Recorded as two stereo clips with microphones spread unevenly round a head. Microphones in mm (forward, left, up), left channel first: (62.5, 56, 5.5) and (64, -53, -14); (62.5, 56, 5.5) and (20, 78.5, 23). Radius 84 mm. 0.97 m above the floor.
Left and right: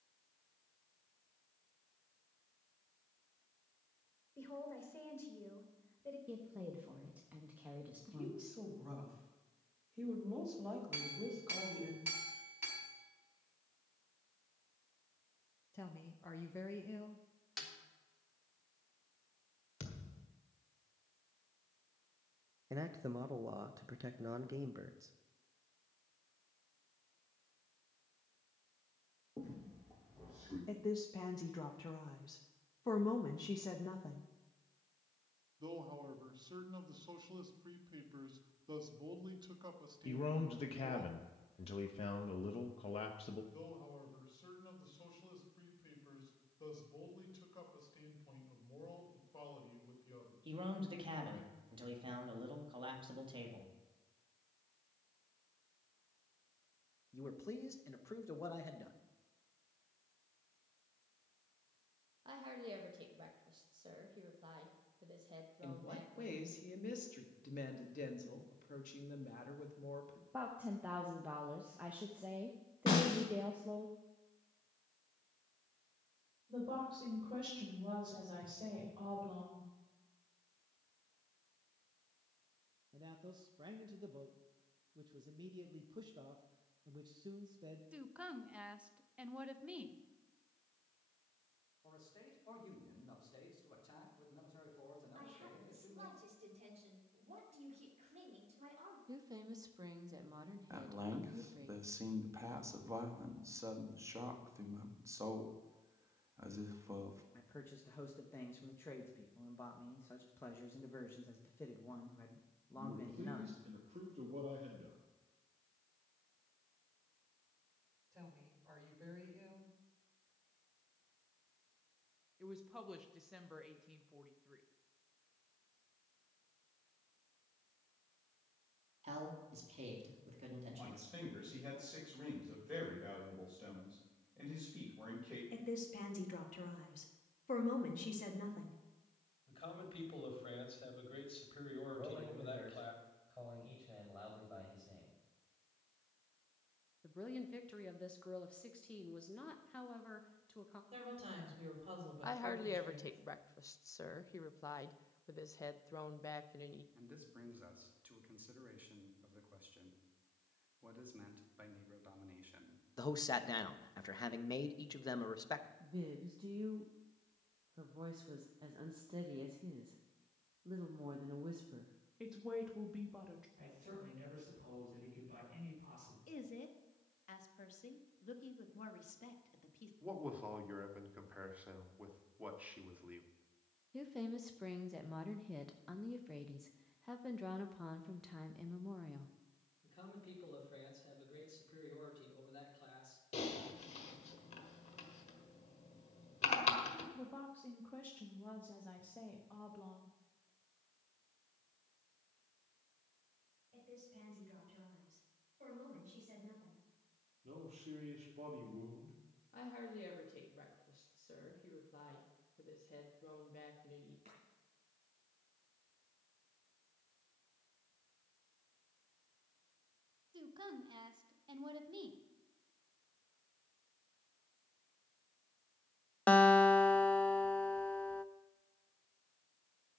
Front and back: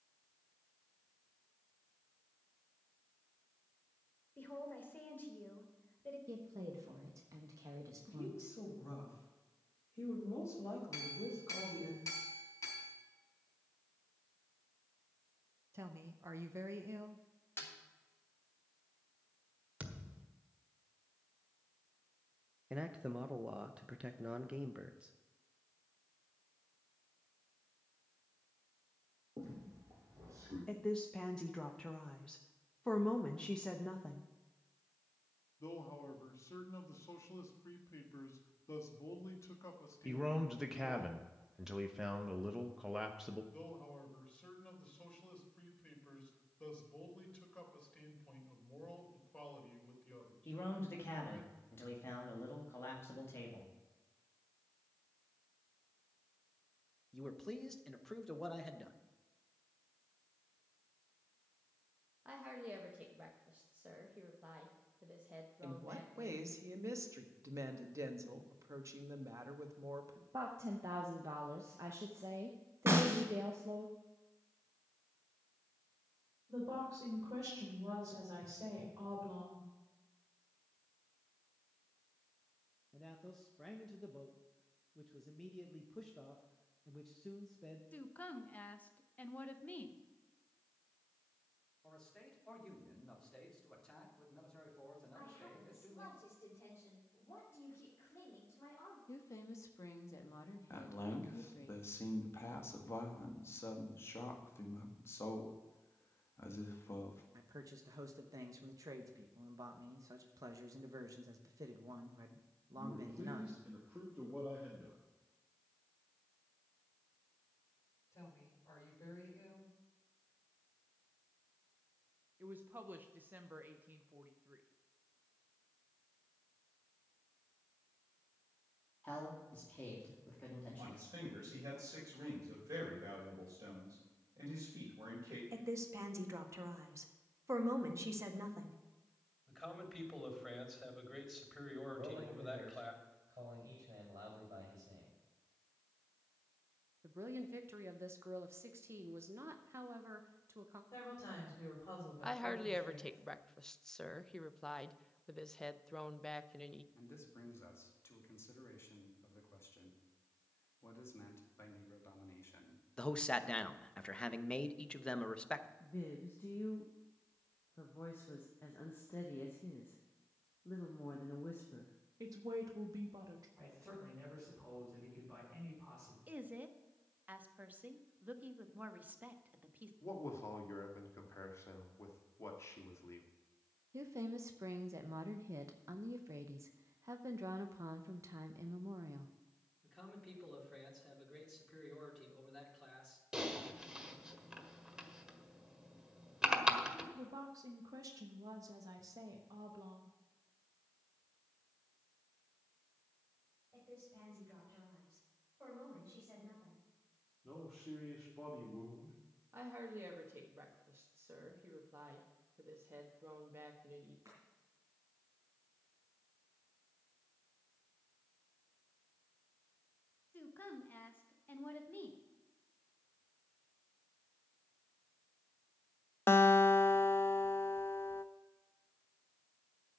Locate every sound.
4.4 s a woman speaking: 25° left, 3 m
6.3 s a woman speaking: 160° right, 1.4 m
8.1 s a woman speaking: 10° right, 4.5 m
10.9 s a clink: 15° right, 4.5 m
15.7 s a woman speaking: 165° left, 0.7 m
17.6 s a snare drum: straight ahead, 3.5 m
19.8 s a thud: 100° left, 1.6 m
22.7 s a man speaking: 120° right, 0.5 m
29.4 s a squeak: straight behind, 4 m
30.7 s a woman speaking: 35° left, 1.0 m
35.6 s a man speaking: 40° right, 1.5 m
40.0 s a man speaking: 60° left, 1.0 m
43.5 s a man speaking: 40° left, 3.5 m
50.5 s a man speaking: 60° right, 1.9 m
57.1 s a man speaking: 25° left, 1.0 m
62.2 s a woman speaking: 125° right, 1.3 m
65.6 s a woman speaking: 125° left, 1.4 m
70.3 s a woman speaking: 160° right, 0.7 m
72.9 s a snare drum: 145° left, 2 m
76.5 s a woman speaking: 150° right, 3.5 m
82.9 s a man speaking: 90° right, 0.8 m
87.9 s a woman speaking: 20° right, 1.0 m
91.8 s a man speaking: 45° left, 3 m
95.2 s a woman speaking: 80° right, 3 m
99.1 s a woman speaking: 35° right, 1.1 m
100.7 s a man speaking: 30° right, 1.8 m
107.3 s a man speaking: 170° left, 1.0 m
112.8 s a man speaking: 120° right, 1.3 m
118.1 s a woman speaking: 30° right, 4 m
122.4 s a woman speaking: 150° right, 0.8 m
129.0 s a man speaking: 95° right, 2 m
130.8 s a man speaking: 175° right, 3.5 m
135.5 s a woman speaking: 125° left, 1.7 m
139.5 s a man speaking: 60° left, 4.5 m
141.9 s a man speaking: 175° right, 5.5 m
147.0 s a woman speaking: straight behind, 0.8 m
150.9 s a woman speaking: 70° right, 3.5 m
152.2 s a woman speaking: 30° left, 0.6 m
156.9 s a man speaking: 15° right, 2.5 m
163.0 s a man speaking: 35° left, 0.9 m
165.8 s a woman speaking: 60° right, 0.9 m
172.2 s a woman speaking: 175° right, 1.1 m
173.6 s a man speaking: 115° right, 5.5 m
176.3 s a woman speaking: 90° left, 1.3 m
180.0 s a man speaking: 15° right, 1.8 m
183.9 s a woman speaking: 170° right, 0.7 m
189.8 s a man speaking: 45° left, 3.5 m
193.3 s typing on a keyboard: 85° left, 1.6 m
197.2 s a woman speaking: 175° left, 1.2 m
203.7 s a woman speaking: 130° right, 5 m
207.4 s a man speaking: 110° right, 2.5 m
209.5 s a woman speaking: 110° left, 1.5 m
214.2 s chopping: 145° right, 3.5 m
220.3 s a woman speaking: 60° right, 1.0 m
226.3 s a guitar: 15° left, 0.7 m